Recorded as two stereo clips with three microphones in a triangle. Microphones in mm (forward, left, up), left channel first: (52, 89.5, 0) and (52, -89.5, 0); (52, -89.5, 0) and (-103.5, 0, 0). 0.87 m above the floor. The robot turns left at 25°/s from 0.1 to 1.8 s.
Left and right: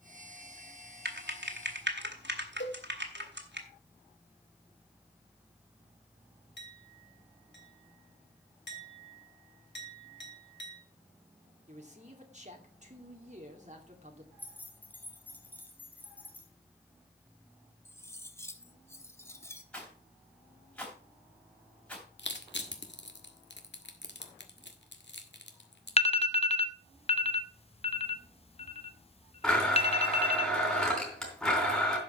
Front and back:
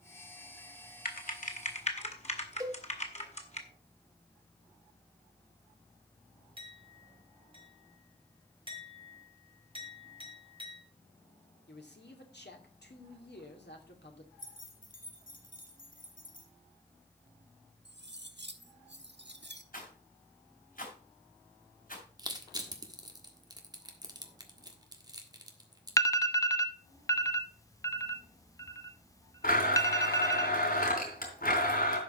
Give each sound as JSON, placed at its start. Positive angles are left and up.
{"t": 1.1, "sound": "typing on a keyboard", "azimuth_deg": -65, "distance_m": 2.0}
{"t": 2.6, "sound": "a cowbell", "azimuth_deg": 80, "distance_m": 1.4}
{"t": 6.6, "sound": "a clink", "azimuth_deg": 90, "distance_m": 3.0}
{"t": 11.7, "sound": "a man speaking", "azimuth_deg": -40, "distance_m": 2.5}
{"t": 14.4, "sound": "keys jangling", "azimuth_deg": 10, "distance_m": 1.8}
{"t": 17.9, "sound": "cutlery clinking", "azimuth_deg": 165, "distance_m": 0.9}
{"t": 19.7, "sound": "a rattle", "azimuth_deg": 5, "distance_m": 3.5}
{"t": 22.2, "sound": "crushing", "azimuth_deg": 85, "distance_m": 1.5}
{"t": 26.0, "sound": "an alarm", "azimuth_deg": 35, "distance_m": 0.7}
{"t": 29.4, "sound": "a blender", "azimuth_deg": 5, "distance_m": 3.5}